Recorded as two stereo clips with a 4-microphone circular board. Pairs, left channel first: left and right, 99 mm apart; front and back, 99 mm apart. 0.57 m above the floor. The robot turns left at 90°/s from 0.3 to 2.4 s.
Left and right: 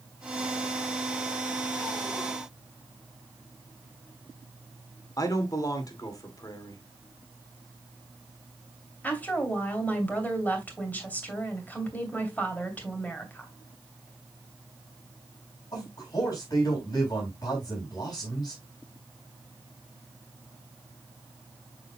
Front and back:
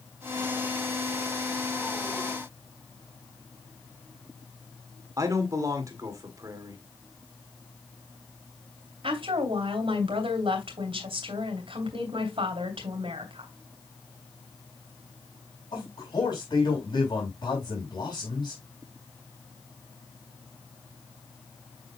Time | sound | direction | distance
5.2 | a man speaking | 130° left | 1.8 m
9.0 | a woman speaking | 160° left | 2.5 m
15.7 | a man speaking | 40° left | 4.5 m